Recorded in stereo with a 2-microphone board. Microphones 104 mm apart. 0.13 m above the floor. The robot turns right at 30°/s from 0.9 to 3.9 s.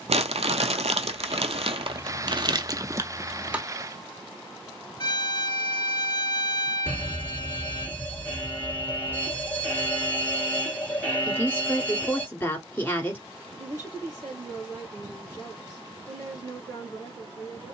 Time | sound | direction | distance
0.1 | crumpling | 80° right | 0.5 m
5.0 | a violin | 45° left (ahead or behind) | 0.6 m
6.9 | a fire alarm | 15° left (ahead or behind) | 2.5 m
11.3 | a woman speaking | 20° left (ahead or behind) | 1.4 m
13.6 | a woman speaking | 30° left (ahead or behind) | 2.5 m